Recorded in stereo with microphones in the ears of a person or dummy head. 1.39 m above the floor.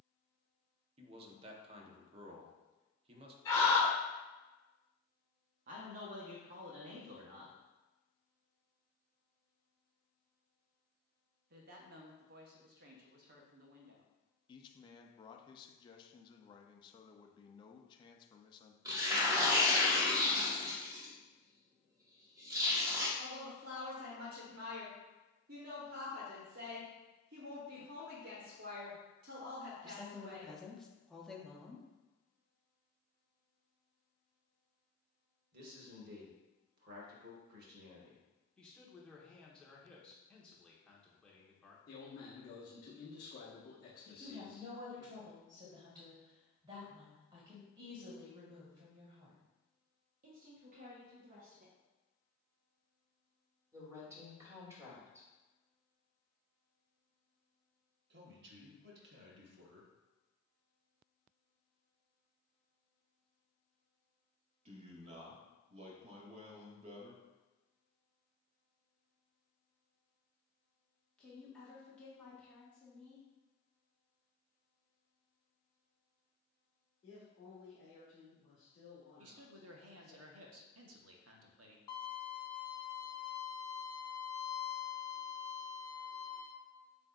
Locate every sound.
1.0 s a man speaking: 35° right (ahead or behind), 0.8 m
3.5 s a scream: 10° left (ahead or behind), 1.0 m
5.7 s a man speaking: 40° right (ahead or behind), 0.8 m
11.5 s a woman speaking: 55° right (ahead or behind), 0.7 m
14.5 s a man speaking: 25° left (ahead or behind), 0.6 m
18.9 s tearing paper: 20° right (ahead or behind), 1.2 m
23.2 s a woman speaking: 55° right (ahead or behind), 1.0 m
29.8 s a woman speaking: centre (ahead or behind), 0.8 m
35.5 s a man speaking: 55° right (ahead or behind), 1.0 m
38.6 s a man speaking: 10° left (ahead or behind), 1.0 m
41.9 s a man speaking: 45° left (ahead or behind), 1.1 m
44.0 s a woman speaking: 20° right (ahead or behind), 1.5 m
50.2 s a woman speaking: 50° right (ahead or behind), 0.7 m
53.7 s a woman speaking: 20° right (ahead or behind), 1.9 m
58.1 s a man speaking: 70° right (ahead or behind), 1.0 m
64.7 s a man speaking: 40° right (ahead or behind), 1.3 m
71.2 s a woman speaking: 10° left (ahead or behind), 1.2 m
77.0 s a man speaking: 35° left (ahead or behind), 2 m
79.2 s a man speaking: 80° right, 0.8 m
81.9 s a violin: 20° left (ahead or behind), 0.7 m